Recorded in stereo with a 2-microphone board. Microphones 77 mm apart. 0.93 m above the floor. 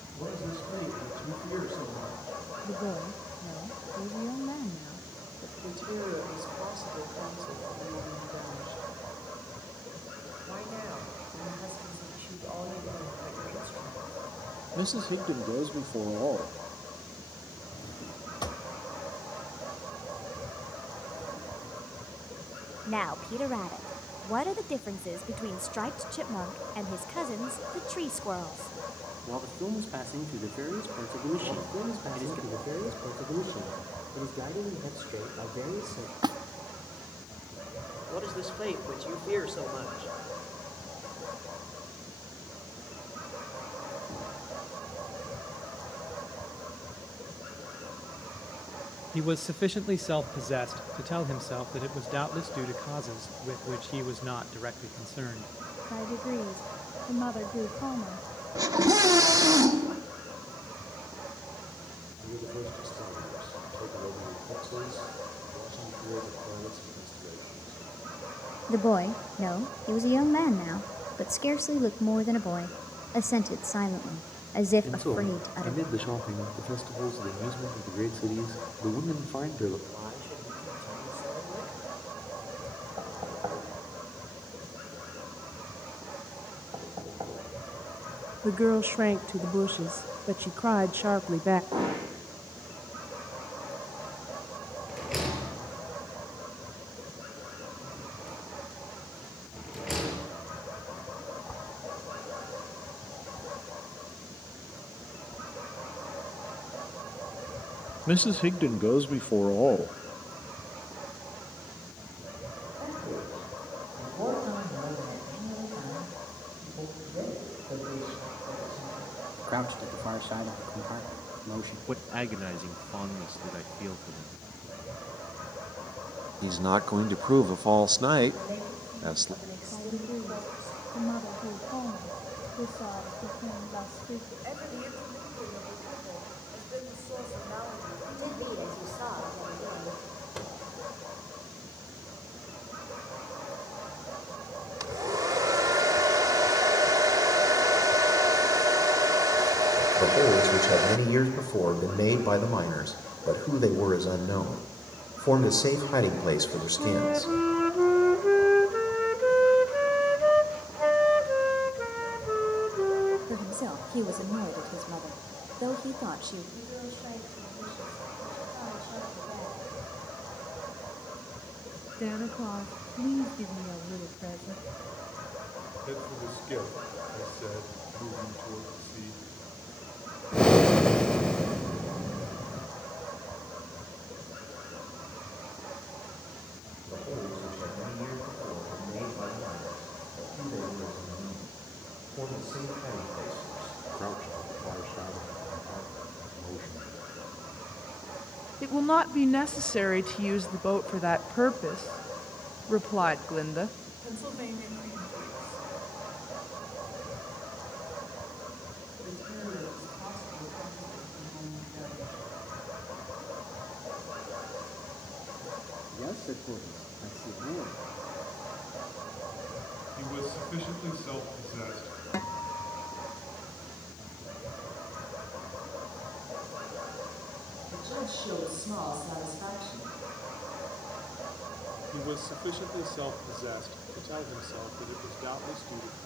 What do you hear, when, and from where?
0.1 s a man speaking: 45° left (ahead or behind), 7 m
2.6 s a woman speaking: 45° left (ahead or behind), 0.9 m
5.6 s a woman speaking: 80° right, 4 m
10.5 s a woman speaking: 25° right (ahead or behind), 5 m
14.8 s a man speaking: 60° right (ahead or behind), 1.1 m
17.7 s a drawer: 65° left (ahead or behind), 1.4 m
22.9 s a woman speaking: 5° left (ahead or behind), 0.5 m
29.3 s a man speaking: 25° right (ahead or behind), 2 m
31.4 s a man speaking: 50° right (ahead or behind), 2 m
36.2 s a splash: 65° right (ahead or behind), 0.6 m
38.1 s a man speaking: 10° right (ahead or behind), 3 m
44.1 s knocking: 85° right, 4.5 m
49.1 s a man speaking: centre (ahead or behind), 0.6 m
55.9 s a woman speaking: 20° left (ahead or behind), 0.6 m
58.5 s a scream: 50° right (ahead or behind), 1.8 m
62.2 s a man speaking: 75° right (ahead or behind), 3.5 m
68.7 s a woman speaking: 35° left (ahead or behind), 1.0 m
74.8 s a man speaking: 15° left (ahead or behind), 2 m
79.9 s a man speaking: 30° right (ahead or behind), 4.5 m
83.0 s knocking: 70° right (ahead or behind), 4.5 m
88.4 s a woman speaking: 30° right (ahead or behind), 0.6 m
91.7 s hammering: 85° right, 9.5 m
94.9 s a rattle: 5° right (ahead or behind), 8 m
101.5 s a whoosh: 15° left (ahead or behind), 6.5 m
108.1 s a man speaking: 20° left (ahead or behind), 0.8 m
112.8 s a man speaking: 55° right (ahead or behind), 6.5 m
119.4 s a man speaking: 65° right (ahead or behind), 2.5 m
121.9 s a man speaking: 15° right (ahead or behind), 0.6 m
126.4 s a man speaking: 65° right (ahead or behind), 0.7 m
128.3 s a woman speaking: 40° right (ahead or behind), 6 m
129.7 s a woman speaking: 55° left (ahead or behind), 1.5 m
134.4 s a woman speaking: 35° right (ahead or behind), 4 m
138.1 s a woman speaking: 45° right (ahead or behind), 4.5 m
140.3 s a microwave: 5° right (ahead or behind), 4 m
144.8 s a hair dryer: 50° right (ahead or behind), 1.5 m
150.0 s a man speaking: 55° left (ahead or behind), 3 m
156.8 s a flute: 10° right (ahead or behind), 1.1 m
163.3 s a woman speaking: 65° right (ahead or behind), 1.9 m
166.5 s a woman speaking: 60° right (ahead or behind), 7.5 m
172.0 s a woman speaking: 20° left (ahead or behind), 1.4 m
175.8 s a man speaking: 20° left (ahead or behind), 3.5 m
180.3 s breathing: 10° left (ahead or behind), 0.8 m
186.9 s a man speaking: centre (ahead or behind), 5 m
193.8 s a man speaking: 10° left (ahead or behind), 3 m
198.6 s a woman speaking: 10° left (ahead or behind), 0.7 m
204.0 s a woman speaking: 25° right (ahead or behind), 4 m
209.0 s a woman speaking: 35° right (ahead or behind), 7.5 m
215.9 s a man speaking: 45° left (ahead or behind), 1.9 m
220.0 s a man speaking: 20° left (ahead or behind), 7.5 m
222.1 s a guitar: 40° left (ahead or behind), 0.5 m
227.7 s a woman speaking: 70° right (ahead or behind), 8 m
231.9 s a man speaking: 80° right, 1.9 m